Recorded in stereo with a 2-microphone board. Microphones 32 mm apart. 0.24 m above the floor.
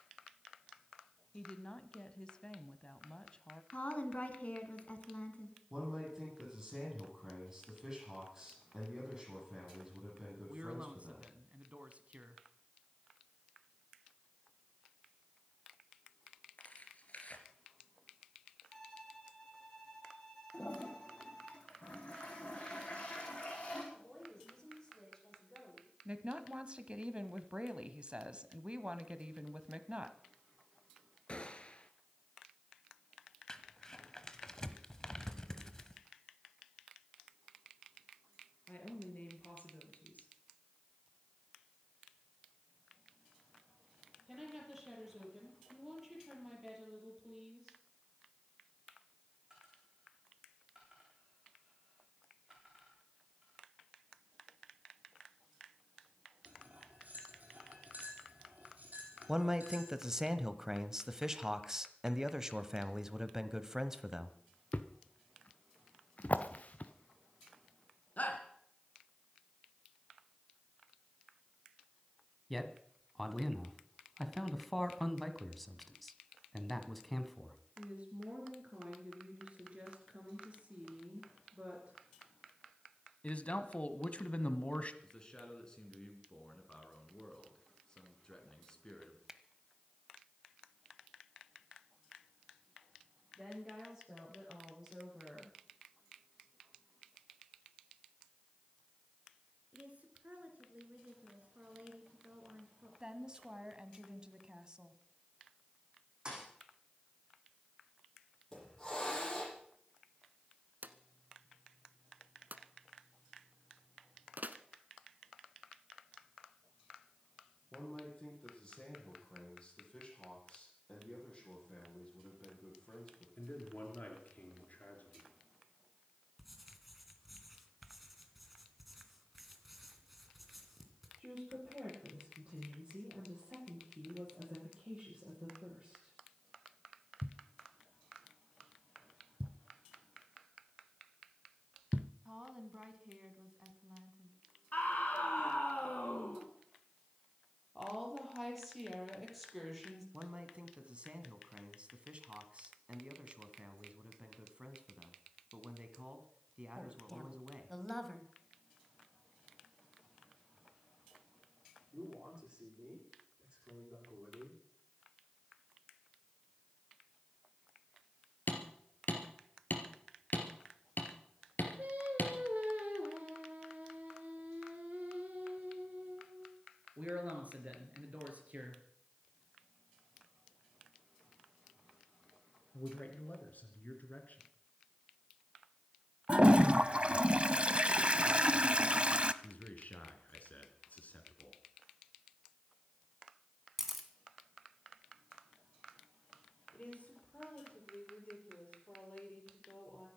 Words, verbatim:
He did not get his fame without much hard... Tall and bright-haired was Atalantin. One might think that the sandhill cranes, the fishhawks, and the other shore families would have been good we friends alone, for them. We were alone, said Ben, and the door is secure. McNutt wants to get even with Braley, he says, and we want to get even with McNutt. I only name possibilities. Can I have the shutters open? And won't you turn my bed a little, please? One might think that the sandhill cranes, the fishhawks, and the other shore families would have been good friends for them. Ah! Yet, oddly enough, I found a far unlikelier substance, and that was camphor. It is more than kind of you to suggest coming to see me, but... It is doubtful which would have been the more... Sh it's a shadow that seemed to be born of our own world. Some threatening spirit of... Then Giles felt that all was over. It is superlatively ridiculous for a lady to go on foot. Then the squire entered into the castle. One might think that the sandhill cranes, the fishhawks, and the other shore families would have been good friends with them. And then one night came tragedy. She was prepared for this contingency, and the second key was as efficacious as the first. Tall and bright-haired was Atalantin. Ow! All the High Sierra excursions... One might think that the sandhill cranes, the fishhawks, and the other shore families would have been good friends for them. But when they called, the adders were always away. The lover. You want to see me? Exclaimed Uncle Willie. We are alone, said Denton, and the door is secure. I would write your letters in your direction. He's very shy, I said, susceptible. It is superlatively ridiculous for a lady to go on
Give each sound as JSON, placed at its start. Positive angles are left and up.
{"t": 1.3, "sound": "a woman speaking", "side_deg": 25, "distance_m": 1.2}
{"t": 3.7, "sound": "a woman speaking", "side_deg": 45, "distance_m": 2.5}
{"t": 5.7, "sound": "a man speaking", "side_deg": -20, "distance_m": 10.0}
{"t": 10.5, "sound": "a man speaking", "side_deg": -45, "distance_m": 1.5}
{"t": 16.6, "sound": "tearing paper", "side_deg": 45, "distance_m": 2.0}
{"t": 18.7, "sound": "a violin", "side_deg": 15, "distance_m": 4.5}
{"t": 20.5, "sound": "a toilet flushing", "side_deg": 35, "distance_m": 5.5}
{"t": 23.9, "sound": "a woman speaking", "side_deg": 20, "distance_m": 9.5}
{"t": 26.1, "sound": "a woman speaking", "side_deg": -35, "distance_m": 1.1}
{"t": 31.3, "sound": "a gunshot", "side_deg": 35, "distance_m": 1.1}
{"t": 33.5, "sound": "crumpling", "side_deg": 20, "distance_m": 1.1}
{"t": 38.7, "sound": "a woman speaking", "side_deg": 60, "distance_m": 4.5}
{"t": 44.3, "sound": "a woman speaking", "side_deg": -5, "distance_m": 6.5}
{"t": 49.5, "sound": "a dropped coin", "side_deg": -20, "distance_m": 8.0}
{"t": 56.5, "sound": "cutlery clinking", "side_deg": -55, "distance_m": 4.5}
{"t": 59.3, "sound": "a man speaking", "side_deg": -20, "distance_m": 1.0}
{"t": 64.7, "sound": "a thud", "side_deg": 50, "distance_m": 1.3}
{"t": 68.2, "sound": "a shout", "side_deg": 55, "distance_m": 3.0}
{"t": 72.5, "sound": "a man speaking", "side_deg": 0, "distance_m": 1.3}
{"t": 77.8, "sound": "a woman speaking", "side_deg": -40, "distance_m": 3.5}
{"t": 83.2, "sound": "a man speaking", "side_deg": 40, "distance_m": 1.2}
{"t": 85.0, "sound": "a man speaking", "side_deg": 25, "distance_m": 3.5}
{"t": 89.3, "sound": "a finger snap", "side_deg": -20, "distance_m": 1.0}
{"t": 93.3, "sound": "a woman speaking", "side_deg": -15, "distance_m": 8.5}
{"t": 99.7, "sound": "a woman speaking", "side_deg": -50, "distance_m": 3.5}
{"t": 103.0, "sound": "a woman speaking", "side_deg": -30, "distance_m": 1.5}
{"t": 106.2, "sound": "a thud", "side_deg": -25, "distance_m": 5.0}
{"t": 108.5, "sound": "a hiss", "side_deg": 15, "distance_m": 9.5}
{"t": 110.8, "sound": "a drawer", "side_deg": -65, "distance_m": 0.9}
{"t": 117.7, "sound": "a man speaking", "side_deg": 25, "distance_m": 8.0}
{"t": 123.4, "sound": "a man speaking", "side_deg": 55, "distance_m": 4.5}
{"t": 126.4, "sound": "writing", "side_deg": -5, "distance_m": 2.5}
{"t": 131.2, "sound": "a woman speaking", "side_deg": -35, "distance_m": 6.5}
{"t": 137.2, "sound": "a thud", "side_deg": -65, "distance_m": 0.9}
{"t": 142.2, "sound": "a woman speaking", "side_deg": -30, "distance_m": 2.0}
{"t": 144.7, "sound": "a scream", "side_deg": 50, "distance_m": 2.5}
{"t": 147.8, "sound": "a woman speaking", "side_deg": 0, "distance_m": 5.0}
{"t": 150.1, "sound": "a man speaking", "side_deg": -40, "distance_m": 2.0}
{"t": 156.8, "sound": "a woman speaking", "side_deg": 5, "distance_m": 1.5}
{"t": 161.9, "sound": "a man speaking", "side_deg": -25, "distance_m": 10.0}
{"t": 168.5, "sound": "hammering", "side_deg": 70, "distance_m": 2.5}
{"t": 171.8, "sound": "singing", "side_deg": -55, "distance_m": 3.0}
{"t": 177.0, "sound": "a man speaking", "side_deg": -50, "distance_m": 4.0}
{"t": 182.7, "sound": "a man speaking", "side_deg": 55, "distance_m": 3.5}
{"t": 186.3, "sound": "a toilet flushing", "side_deg": -40, "distance_m": 0.7}
{"t": 189.4, "sound": "a man speaking", "side_deg": 55, "distance_m": 3.0}
{"t": 193.8, "sound": "a camera shutter", "side_deg": -10, "distance_m": 2.5}
{"t": 196.7, "sound": "a woman speaking", "side_deg": 45, "distance_m": 6.5}